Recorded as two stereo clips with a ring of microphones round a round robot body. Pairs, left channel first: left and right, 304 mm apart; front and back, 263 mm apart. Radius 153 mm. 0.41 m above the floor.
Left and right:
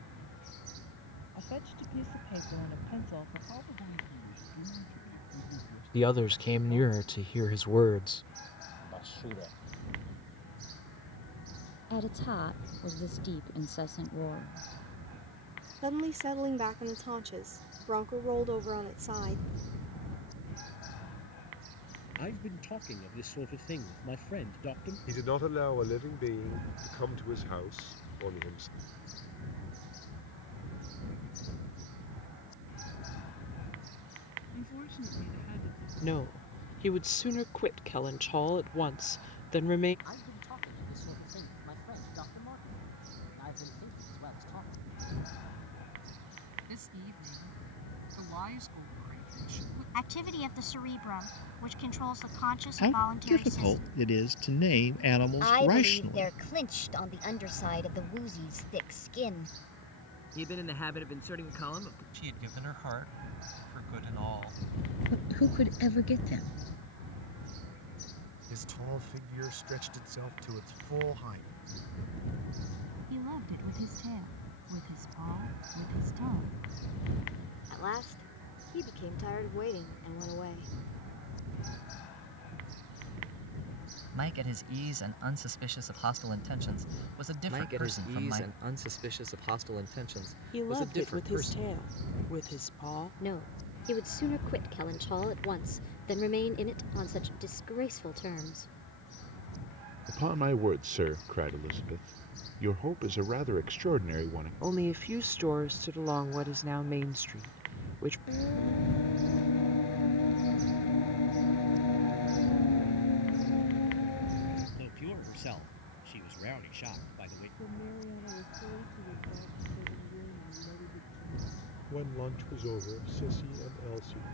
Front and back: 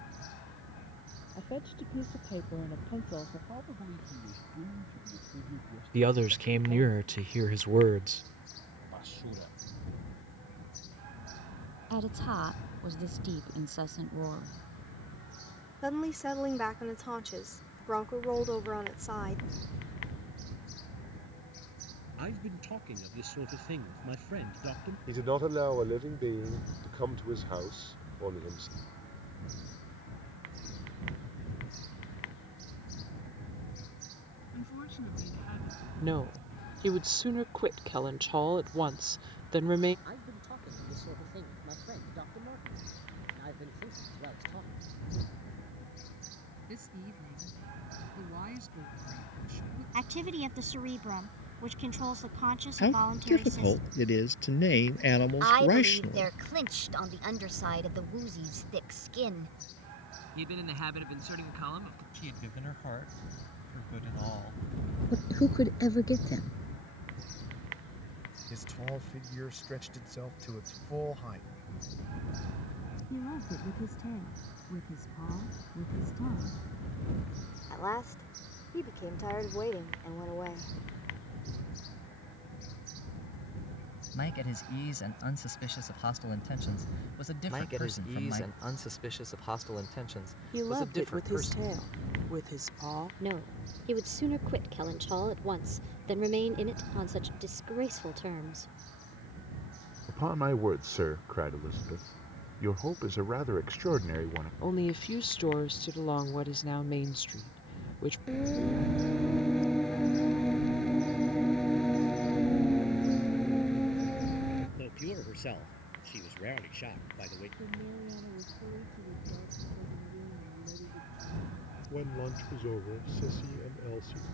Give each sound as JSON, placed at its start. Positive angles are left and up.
{"t": 1.4, "sound": "a woman speaking", "azimuth_deg": 75}
{"t": 3.5, "sound": "a man speaking", "azimuth_deg": 110}
{"t": 5.9, "sound": "a man speaking", "azimuth_deg": 155}
{"t": 8.8, "sound": "a man speaking", "azimuth_deg": 165}
{"t": 11.9, "sound": "a woman speaking", "azimuth_deg": 150}
{"t": 15.8, "sound": "a woman speaking", "azimuth_deg": -90}
{"t": 22.2, "sound": "a man speaking", "azimuth_deg": 155}
{"t": 25.1, "sound": "a man speaking", "azimuth_deg": 115}
{"t": 34.5, "sound": "a woman speaking", "azimuth_deg": 25}
{"t": 36.0, "sound": "a woman speaking", "azimuth_deg": 125}
{"t": 40.0, "sound": "a man speaking", "azimuth_deg": 130}
{"t": 46.7, "sound": "a woman speaking", "azimuth_deg": -115}
{"t": 49.9, "sound": "a woman speaking", "azimuth_deg": 115}
{"t": 52.8, "sound": "a man speaking", "azimuth_deg": 45}
{"t": 55.4, "sound": "a woman speaking", "azimuth_deg": 155}
{"t": 60.4, "sound": "a man speaking", "azimuth_deg": 175}
{"t": 62.1, "sound": "a man speaking", "azimuth_deg": -65}
{"t": 65.1, "sound": "a man speaking", "azimuth_deg": 75}
{"t": 68.5, "sound": "a man speaking", "azimuth_deg": -90}
{"t": 73.1, "sound": "a woman speaking", "azimuth_deg": -80}
{"t": 77.7, "sound": "a woman speaking", "azimuth_deg": 75}
{"t": 84.1, "sound": "a man speaking", "azimuth_deg": -55}
{"t": 87.5, "sound": "a man speaking", "azimuth_deg": -90}
{"t": 90.5, "sound": "a woman speaking", "azimuth_deg": 130}
{"t": 93.2, "sound": "a woman speaking", "azimuth_deg": 135}
{"t": 100.1, "sound": "a man speaking", "azimuth_deg": -115}
{"t": 104.6, "sound": "a woman speaking", "azimuth_deg": -20}
{"t": 108.3, "sound": "singing", "azimuth_deg": 90}
{"t": 114.8, "sound": "a man speaking", "azimuth_deg": 55}
{"t": 117.6, "sound": "a woman speaking", "azimuth_deg": 145}
{"t": 121.9, "sound": "a man speaking", "azimuth_deg": 35}